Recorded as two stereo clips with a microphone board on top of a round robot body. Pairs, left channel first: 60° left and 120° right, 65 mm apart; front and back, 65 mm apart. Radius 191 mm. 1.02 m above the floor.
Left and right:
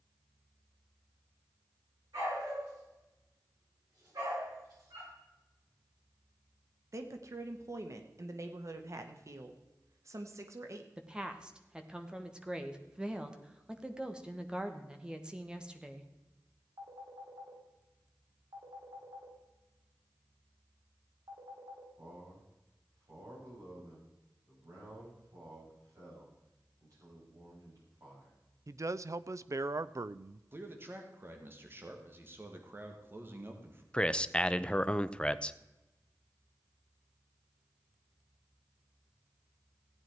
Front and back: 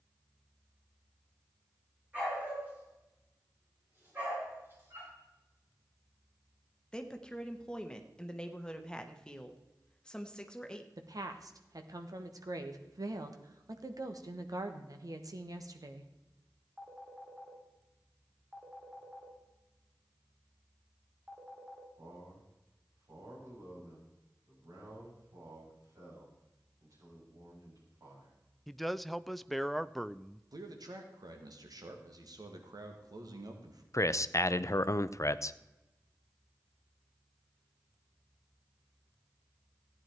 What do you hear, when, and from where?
2.1 s a dog barking: 115° right, 8 m; by 5.1 s 130° right, 7.5 m
6.9 s a woman speaking: 80° right, 1.1 m
11.0 s a woman speaking: 165° left, 1.5 m
16.8 s a phone ringing: 95° right, 1.9 m
22.0 s a man speaking: 150° right, 8 m
28.7 s a man speaking: 90° right, 0.6 m
30.5 s a man speaking: 175° right, 1.7 m
33.9 s a man speaking: 10° right, 0.7 m